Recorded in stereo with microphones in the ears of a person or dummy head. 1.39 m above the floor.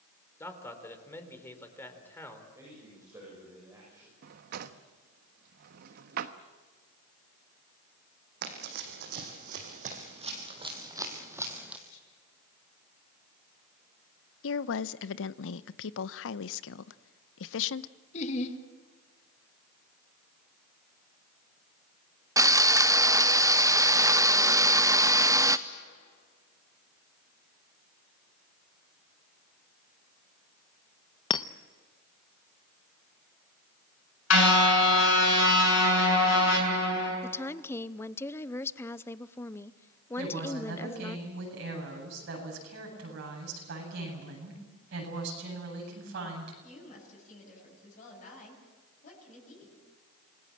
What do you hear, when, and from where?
0.4 s a man speaking: 15° left (ahead or behind), 4 m
2.5 s a man speaking: 15° right (ahead or behind), 7.5 m
4.2 s a drawer: 50° right (ahead or behind), 1.2 m
8.4 s running footsteps: 60° right (ahead or behind), 4 m; by 11.8 s 5° right (ahead or behind), 3.5 m
11.9 s whispering: 70° left (ahead or behind), 7 m
14.4 s a woman speaking: 75° left (ahead or behind), 0.8 m
18.1 s laughter: 40° left (ahead or behind), 2 m
22.4 s sawing: 15° right (ahead or behind), 0.6 m
31.3 s a clink: 25° left (ahead or behind), 0.8 m
34.3 s a car horn: 85° left, 6.5 m
37.2 s a woman speaking: 15° left (ahead or behind), 0.7 m
40.2 s a woman speaking: 65° right (ahead or behind), 8.5 m
46.6 s a woman speaking: 45° left (ahead or behind), 8 m